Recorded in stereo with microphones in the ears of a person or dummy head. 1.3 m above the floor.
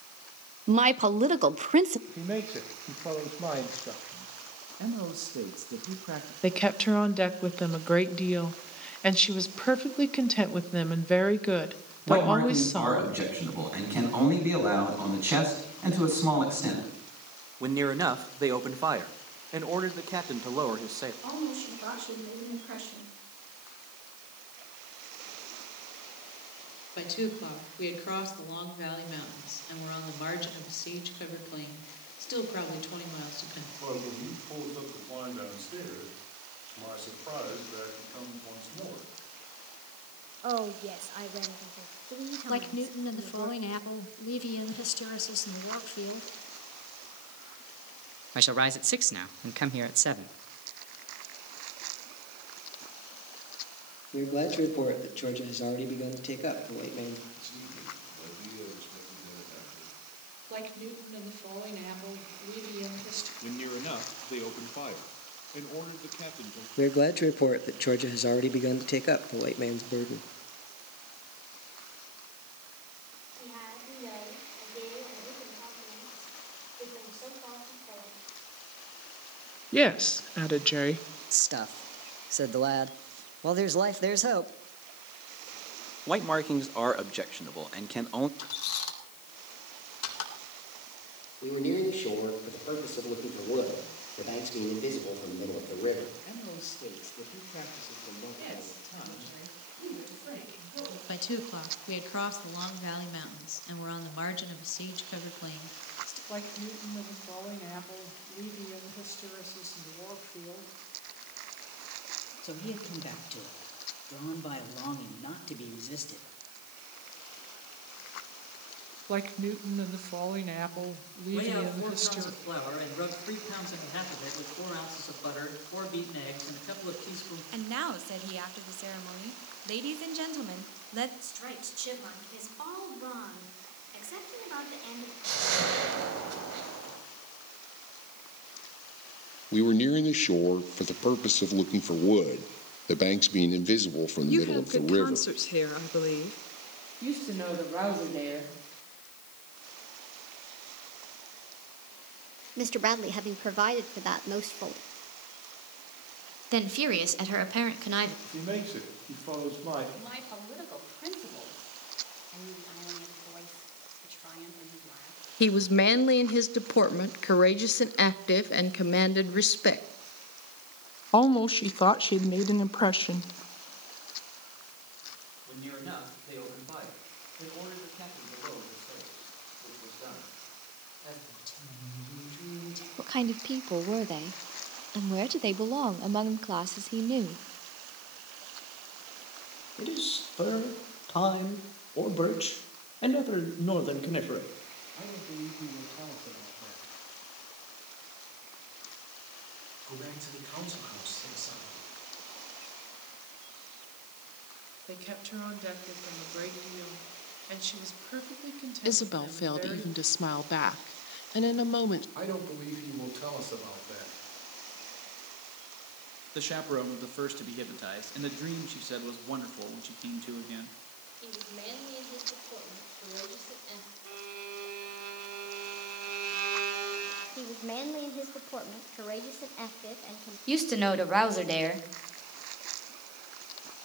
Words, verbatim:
My political principle. He makes it. He follows my instructions. Emerald states that he practiced. They kept her on deck with them a great deal, and she was perfectly content with them and very good, though White always are objectionable and can only be allowed on the chest and to a small extent. When near enough, they opened fire and ordered the captain to lower his sail. Almost she thought she made an impression. By two o'clock, we had crossed the Long Valley Mountains and were on the margin of a siege-covered plain, still probably twenty miles to Penn. Well, when he pulls up the blind downstairs, it's my surprise that he comes once more. Oh, yes, I read it three times. Like Newton and the Falling Apple, Levy and the Hysteresis and the Warfield. I shall rise at six now and come here at seven. We are glad to report that Georgia has already begun to take up the White Man. Like Newton and the Falling Apple, Levy and the Hysteresis. When near enough, they opened fire and ordered the captain to... We are glad to report that Georgia has already begun to take up the white man's burden. Yes, added Jerry. Stuff, said the lad. While there's life, there's hope. White markings are objectionable and can only... We were nearing the shore for the purpose of looking for wood, the banks being invisible from the middle of the river. Emerald states that he practices the local yes. tongue. By two o'clock, we had crossed the Long Valley Mountains and were on the margin of a siege-covered plain. Like Newton and the Falling Apple, Levy and the Hysteresis and the Warfield. So he had come back to it, drawn by a longing not to be resisted. Like Newton and the Falling Apple, Levy and the Hysteresis. Lay out four pounds of flour and rub three pounds and a half of it with four ounces of butter, four beaten eggs, and a couple of teaspoons. And now, said he after the ceremony, ladies and gentlemen, let's... Striped Chipmunk is all wrong, excepting about the end of... We were nearing the shore for the purpose of looking for wood, the banks being invisible from the you middle of the river. You have good concerts here, I believe. Used to know the Rouser there. Mister Bradley having provided for that most fully. Then furious at her apparent connivance. He makes it. He follows my... My political principles. I knew the irony of his voice, the triumph in his laugh. He was manly in his deportment, courageous and active, and commanded respect. Almost she thought she had made an impression. When near enough, they opened fire and ordered the captain to lower the sails, which was done. What kind of people were they? And where did they belong among the classes he knew? It is fir, pine, or birch, and other northern coniferæ. I don't believe he will tell us about that. Go back to the council house, said someone. They kept her on deck with them a great deal, and she was perfectly content. Isabel failed even to smile back. And in a moment... I don't believe he will tell us about that. The chaperone was the first to be hypnotized, and the dream, she said, was wonderful when she came to again. He was manly in his deportment, courageous and... He was manly in his deportment, courageous and active, and... Used to know the Rouser there.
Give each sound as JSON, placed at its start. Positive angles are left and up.
{"t": 0.7, "sound": "a woman speaking", "side_deg": -40, "distance_m": 0.5}
{"t": 2.1, "sound": "a man speaking", "side_deg": -10, "distance_m": 1.8}
{"t": 4.8, "sound": "a man speaking", "side_deg": -90, "distance_m": 1.6}
{"t": 6.4, "sound": "a woman speaking", "side_deg": 5, "distance_m": 1.1}
{"t": 12.1, "sound": "a man speaking", "side_deg": -15, "distance_m": 6.5}
{"t": 17.6, "sound": "a man speaking", "side_deg": -20, "distance_m": 1.3}
{"t": 21.2, "sound": "a woman speaking", "side_deg": -70, "distance_m": 9.0}
{"t": 27.0, "sound": "a woman speaking", "side_deg": 55, "distance_m": 3.5}
{"t": 33.8, "sound": "a man speaking", "side_deg": -25, "distance_m": 7.0}
{"t": 40.4, "sound": "a woman speaking", "side_deg": -40, "distance_m": 1.3}
{"t": 42.5, "sound": "a woman speaking", "side_deg": 70, "distance_m": 1.5}
{"t": 48.4, "sound": "a man speaking", "side_deg": -60, "distance_m": 0.8}
{"t": 54.1, "sound": "a man speaking", "side_deg": 40, "distance_m": 3.0}
{"t": 57.3, "sound": "a man speaking", "side_deg": -50, "distance_m": 8.5}
{"t": 60.5, "sound": "a woman speaking", "side_deg": -50, "distance_m": 5.0}
{"t": 63.4, "sound": "a man speaking", "side_deg": 35, "distance_m": 2.0}
{"t": 66.8, "sound": "a man speaking", "side_deg": 45, "distance_m": 0.7}
{"t": 73.4, "sound": "a woman speaking", "side_deg": -5, "distance_m": 7.0}
{"t": 79.7, "sound": "a woman speaking", "side_deg": 5, "distance_m": 0.8}
{"t": 81.3, "sound": "a man speaking", "side_deg": -60, "distance_m": 0.8}
{"t": 86.1, "sound": "a man speaking", "side_deg": 5, "distance_m": 0.6}
{"t": 88.4, "sound": "a squeak", "side_deg": 85, "distance_m": 3.5}
{"t": 91.4, "sound": "a man speaking", "side_deg": 35, "distance_m": 4.5}
{"t": 96.2, "sound": "a man speaking", "side_deg": 40, "distance_m": 3.0}
{"t": 98.3, "sound": "a woman speaking", "side_deg": -70, "distance_m": 7.0}
{"t": 101.1, "sound": "a woman speaking", "side_deg": 70, "distance_m": 1.7}
{"t": 106.3, "sound": "a woman speaking", "side_deg": 10, "distance_m": 3.0}
{"t": 112.4, "sound": "a man speaking", "side_deg": 35, "distance_m": 3.0}
{"t": 119.1, "sound": "a woman speaking", "side_deg": -55, "distance_m": 1.3}
{"t": 121.3, "sound": "a man speaking", "side_deg": 65, "distance_m": 3.5}
{"t": 127.5, "sound": "a woman speaking", "side_deg": -80, "distance_m": 1.7}
{"t": 131.2, "sound": "a woman speaking", "side_deg": -70, "distance_m": 4.5}
{"t": 135.2, "sound": "a whoosh", "side_deg": -70, "distance_m": 3.0}
{"t": 139.5, "sound": "a man speaking", "side_deg": 40, "distance_m": 0.7}
{"t": 144.3, "sound": "a woman speaking", "side_deg": 70, "distance_m": 0.7}
{"t": 147.0, "sound": "a woman speaking", "side_deg": -15, "distance_m": 3.0}
{"t": 152.6, "sound": "a woman speaking", "side_deg": -40, "distance_m": 0.7}
{"t": 156.5, "sound": "a woman speaking", "side_deg": -85, "distance_m": 1.8}
{"t": 158.2, "sound": "a man speaking", "side_deg": -35, "distance_m": 3.0}
{"t": 159.9, "sound": "a woman speaking", "side_deg": -5, "distance_m": 6.0}
{"t": 165.4, "sound": "a woman speaking", "side_deg": 55, "distance_m": 0.5}
{"t": 171.1, "sound": "a woman speaking", "side_deg": 25, "distance_m": 0.5}
{"t": 175.5, "sound": "a man speaking", "side_deg": -35, "distance_m": 7.5}
{"t": 181.3, "sound": "a woman speaking", "side_deg": 30, "distance_m": 4.0}
{"t": 183.0, "sound": "a woman speaking", "side_deg": -25, "distance_m": 0.6}
{"t": 189.8, "sound": "a man speaking", "side_deg": 30, "distance_m": 1.7}
{"t": 194.9, "sound": "a man speaking", "side_deg": -30, "distance_m": 8.5}
{"t": 199.9, "sound": "a man speaking", "side_deg": -60, "distance_m": 8.0}
{"t": 204.9, "sound": "a woman speaking", "side_deg": -60, "distance_m": 3.5}
{"t": 208.8, "sound": "a woman speaking", "side_deg": 60, "distance_m": 0.6}
{"t": 212.2, "sound": "a man speaking", "side_deg": -55, "distance_m": 4.5}
{"t": 216.3, "sound": "a man speaking", "side_deg": -70, "distance_m": 1.4}
{"t": 221.2, "sound": "a woman speaking", "side_deg": -30, "distance_m": 5.5}
{"t": 224.1, "sound": "a violin", "side_deg": -85, "distance_m": 3.5}
{"t": 227.4, "sound": "a woman speaking", "side_deg": 5, "distance_m": 1.2}
{"t": 230.5, "sound": "a woman speaking", "side_deg": 0, "distance_m": 1.8}